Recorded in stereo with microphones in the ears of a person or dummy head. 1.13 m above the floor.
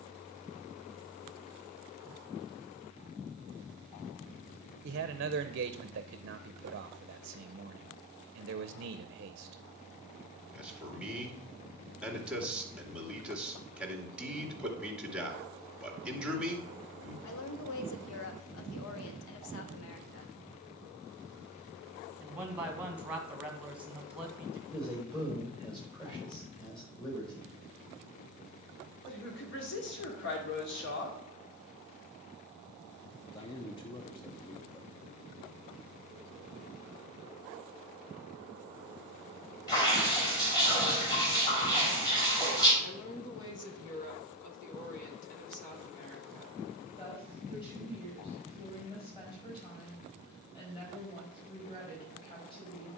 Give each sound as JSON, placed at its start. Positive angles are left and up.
{"t": 4.8, "sound": "a man speaking", "side_deg": -50, "distance_m": 0.6}
{"t": 10.5, "sound": "a man speaking", "side_deg": -5, "distance_m": 2.0}
{"t": 17.2, "sound": "a woman speaking", "side_deg": 75, "distance_m": 1.4}
{"t": 22.2, "sound": "a man speaking", "side_deg": -5, "distance_m": 1.4}
{"t": 24.7, "sound": "a man speaking", "side_deg": 30, "distance_m": 4.0}
{"t": 29.1, "sound": "a woman speaking", "side_deg": 65, "distance_m": 2.5}
{"t": 33.3, "sound": "a man speaking", "side_deg": 25, "distance_m": 0.7}
{"t": 39.7, "sound": "dripping", "side_deg": 20, "distance_m": 5.0}
{"t": 42.8, "sound": "a woman speaking", "side_deg": 45, "distance_m": 1.8}
{"t": 46.9, "sound": "a woman speaking", "side_deg": 25, "distance_m": 5.5}